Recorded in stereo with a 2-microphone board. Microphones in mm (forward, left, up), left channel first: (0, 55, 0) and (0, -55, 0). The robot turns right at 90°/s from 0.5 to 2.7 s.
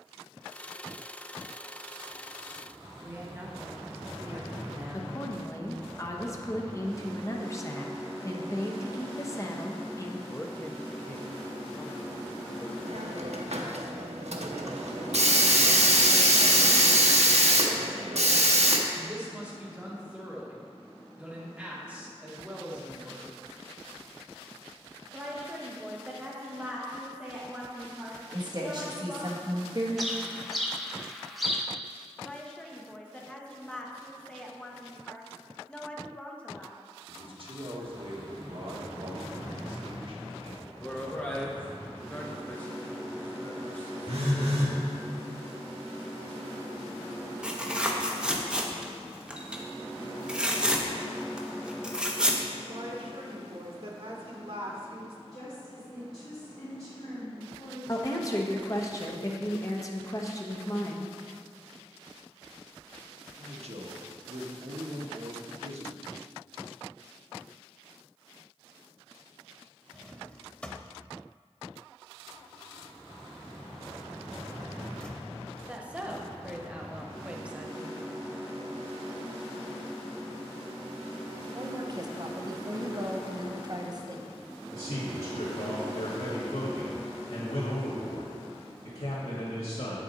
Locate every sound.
3.0 s a woman speaking: 20° right (ahead or behind), 1.3 m
4.9 s a woman speaking: 25° left (ahead or behind), 0.9 m
10.3 s a man speaking: 15° left (ahead or behind), 0.6 m
12.8 s a hiss: 75° right (ahead or behind), 0.7 m
18.9 s a man speaking: 10° right (ahead or behind), 2 m
25.1 s a woman speaking: 10° right (ahead or behind), 0.9 m
28.3 s a woman speaking: 40° right (ahead or behind), 1.3 m
30.0 s a bird: centre (ahead or behind), 0.8 m
32.2 s a woman speaking: 10° left (ahead or behind), 0.9 m
37.1 s a man speaking: 55° right (ahead or behind), 1.6 m
40.8 s a man speaking: 15° left (ahead or behind), 1.4 m
44.1 s a phone buzzing: 70° right (ahead or behind), 1.7 m
47.4 s tearing paper: 10° right (ahead or behind), 0.8 m
52.7 s a woman speaking: 60° right (ahead or behind), 1.0 m
55.3 s a woman speaking: 45° left (ahead or behind), 2.5 m
57.9 s a woman speaking: 30° left (ahead or behind), 1.0 m
63.4 s a man speaking: 75° right (ahead or behind), 1.0 m
69.9 s a drawer: 10° left (ahead or behind), 0.6 m
75.7 s a woman speaking: 10° right (ahead or behind), 0.8 m
81.5 s a woman speaking: 40° right (ahead or behind), 0.8 m
84.7 s a man speaking: 65° left (ahead or behind), 1.6 m